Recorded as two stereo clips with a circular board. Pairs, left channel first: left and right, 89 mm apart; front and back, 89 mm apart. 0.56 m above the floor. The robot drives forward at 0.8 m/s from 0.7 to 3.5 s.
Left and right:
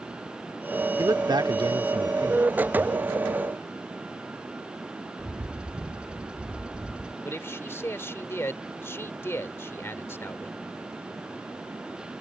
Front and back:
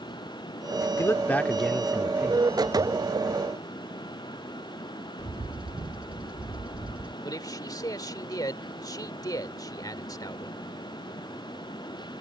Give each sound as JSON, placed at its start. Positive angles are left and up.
{"t": 1.0, "sound": "a man speaking", "azimuth_deg": -50}
{"t": 5.2, "sound": "a bird", "azimuth_deg": -165}
{"t": 7.2, "sound": "a man speaking", "azimuth_deg": 35}